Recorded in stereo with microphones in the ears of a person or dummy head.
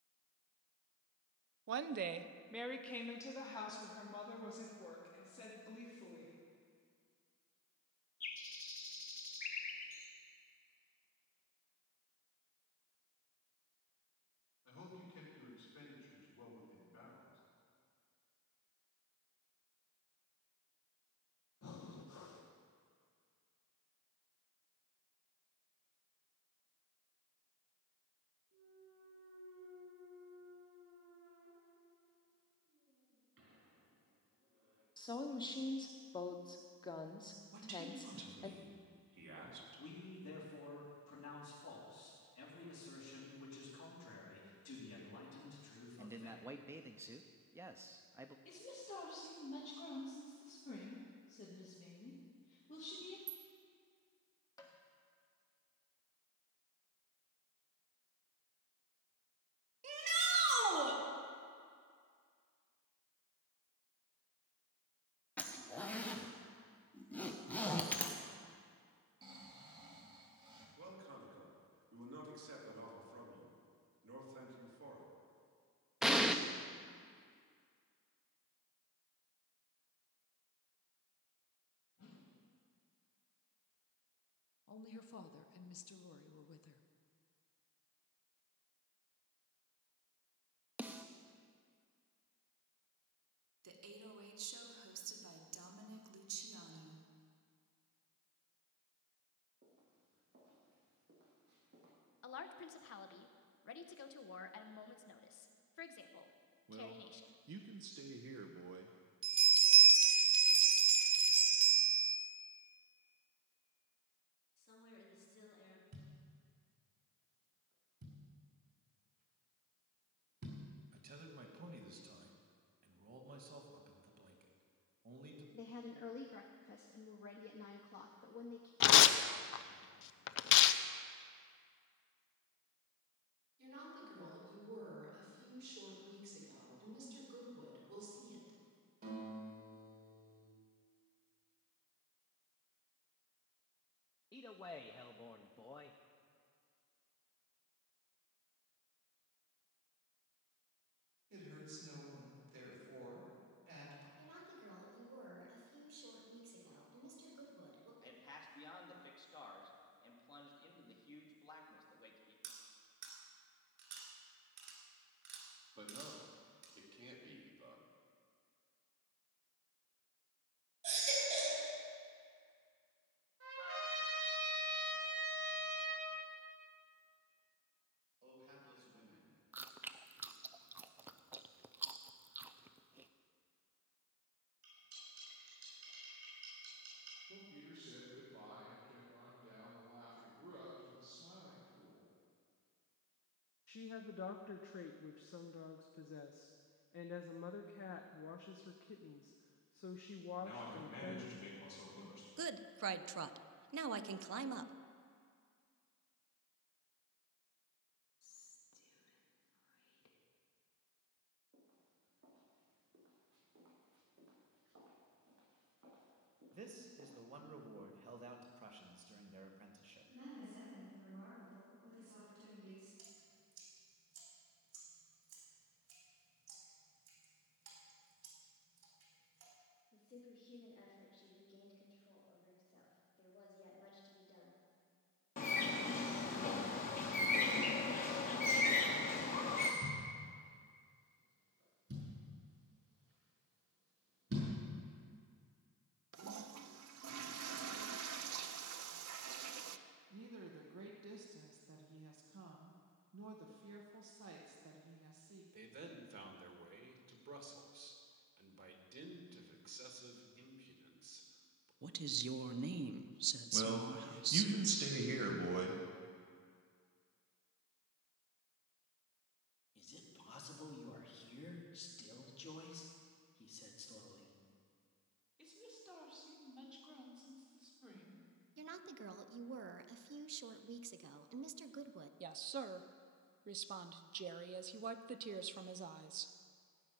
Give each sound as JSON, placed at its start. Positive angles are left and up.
{"t": 1.7, "sound": "a woman speaking", "side_deg": -70, "distance_m": 0.6}
{"t": 8.2, "sound": "a bird", "side_deg": 40, "distance_m": 1.1}
{"t": 14.7, "sound": "a man speaking", "side_deg": 80, "distance_m": 3.5}
{"t": 21.6, "sound": "breathing", "side_deg": 85, "distance_m": 1.3}
{"t": 28.5, "sound": "a clunk", "side_deg": -65, "distance_m": 3.0}
{"t": 35.0, "sound": "a woman speaking", "side_deg": 20, "distance_m": 0.9}
{"t": 37.5, "sound": "a man speaking", "side_deg": -60, "distance_m": 3.0}
{"t": 39.8, "sound": "a man speaking", "side_deg": 85, "distance_m": 3.0}
{"t": 46.0, "sound": "a man speaking", "side_deg": -15, "distance_m": 0.6}
{"t": 48.5, "sound": "a woman speaking", "side_deg": 35, "distance_m": 2.0}
{"t": 53.3, "sound": "a rattle", "side_deg": -75, "distance_m": 4.0}
{"t": 54.6, "sound": "tapping", "side_deg": 15, "distance_m": 1.6}
{"t": 59.8, "sound": "a shout", "side_deg": -40, "distance_m": 2.5}
{"t": 65.4, "sound": "a zipper", "side_deg": 5, "distance_m": 1.2}
{"t": 69.2, "sound": "snoring", "side_deg": -25, "distance_m": 3.0}
{"t": 70.8, "sound": "a man speaking", "side_deg": -75, "distance_m": 3.0}
{"t": 76.0, "sound": "an explosion", "side_deg": -5, "distance_m": 0.6}
{"t": 82.0, "sound": "a whoosh", "side_deg": 70, "distance_m": 3.5}
{"t": 84.7, "sound": "a woman speaking", "side_deg": 75, "distance_m": 1.0}
{"t": 90.8, "sound": "a snare drum", "side_deg": -10, "distance_m": 0.6}
{"t": 93.6, "sound": "a woman speaking", "side_deg": -80, "distance_m": 1.7}
{"t": 99.6, "sound": "footsteps", "side_deg": -50, "distance_m": 5.5}
{"t": 102.2, "sound": "a woman speaking", "side_deg": 60, "distance_m": 0.9}
{"t": 106.7, "sound": "a man speaking", "side_deg": -60, "distance_m": 0.7}
{"t": 109.2, "sound": "a bell", "side_deg": -30, "distance_m": 1.8}
{"t": 114.6, "sound": "a woman speaking", "side_deg": 50, "distance_m": 3.5}
{"t": 115.9, "sound": "a thud", "side_deg": -55, "distance_m": 2.0}
{"t": 120.9, "sound": "a man speaking", "side_deg": -50, "distance_m": 1.5}
{"t": 125.5, "sound": "a woman speaking", "side_deg": 50, "distance_m": 0.9}
{"t": 128.8, "sound": "tearing paper", "side_deg": 60, "distance_m": 0.6}
{"t": 133.6, "sound": "a woman speaking", "side_deg": -55, "distance_m": 5.5}
{"t": 139.0, "sound": "a guitar", "side_deg": -50, "distance_m": 6.0}
{"t": 144.3, "sound": "a man speaking", "side_deg": 15, "distance_m": 0.6}
{"t": 151.3, "sound": "a woman speaking", "side_deg": -65, "distance_m": 6.5}
{"t": 154.2, "sound": "a woman speaking", "side_deg": -85, "distance_m": 5.5}
{"t": 158.0, "sound": "a man speaking", "side_deg": 20, "distance_m": 2.5}
{"t": 162.4, "sound": "cutlery clinking", "side_deg": -65, "distance_m": 3.0}
{"t": 165.8, "sound": "a man speaking", "side_deg": -30, "distance_m": 2.5}
{"t": 170.8, "sound": "a baby crying", "side_deg": -40, "distance_m": 4.0}
{"t": 173.4, "sound": "a trumpet", "side_deg": -85, "distance_m": 5.0}
{"t": 178.2, "sound": "a man speaking", "side_deg": -50, "distance_m": 6.0}
{"t": 179.5, "sound": "chewing", "side_deg": -10, "distance_m": 0.5}
{"t": 184.6, "sound": "cutlery clinking", "side_deg": -85, "distance_m": 6.5}
{"t": 187.3, "sound": "a man speaking", "side_deg": -55, "distance_m": 3.5}
{"t": 193.7, "sound": "a woman speaking", "side_deg": 55, "distance_m": 0.7}
{"t": 200.4, "sound": "a man speaking", "side_deg": 50, "distance_m": 4.0}
{"t": 202.4, "sound": "a woman speaking", "side_deg": -75, "distance_m": 0.7}
{"t": 208.2, "sound": "whispering", "side_deg": 75, "distance_m": 2.0}
{"t": 211.5, "sound": "footsteps", "side_deg": -60, "distance_m": 5.0}
{"t": 216.5, "sound": "a man speaking", "side_deg": -40, "distance_m": 1.3}
{"t": 220.1, "sound": "a woman speaking", "side_deg": -70, "distance_m": 4.5}
{"t": 223.0, "sound": "dripping", "side_deg": -85, "distance_m": 4.0}
{"t": 229.9, "sound": "a woman speaking", "side_deg": 35, "distance_m": 3.5}
{"t": 235.4, "sound": "a bird", "side_deg": 40, "distance_m": 1.0}
{"t": 239.8, "sound": "a thud", "side_deg": -65, "distance_m": 6.5}
{"t": 246.1, "sound": "a toilet flushing", "side_deg": -85, "distance_m": 0.7}
{"t": 250.1, "sound": "a woman speaking", "side_deg": -75, "distance_m": 1.1}
{"t": 255.5, "sound": "a man speaking", "side_deg": -50, "distance_m": 1.4}
{"t": 261.8, "sound": "a woman speaking", "side_deg": -55, "distance_m": 0.8}
{"t": 263.5, "sound": "a man speaking", "side_deg": -55, "distance_m": 1.5}
{"t": 269.8, "sound": "a man speaking", "side_deg": 30, "distance_m": 2.5}
{"t": 275.4, "sound": "a woman speaking", "side_deg": -10, "distance_m": 3.5}
{"t": 278.6, "sound": "a woman speaking", "side_deg": -60, "distance_m": 0.6}
{"t": 282.2, "sound": "a woman speaking", "side_deg": -45, "distance_m": 0.5}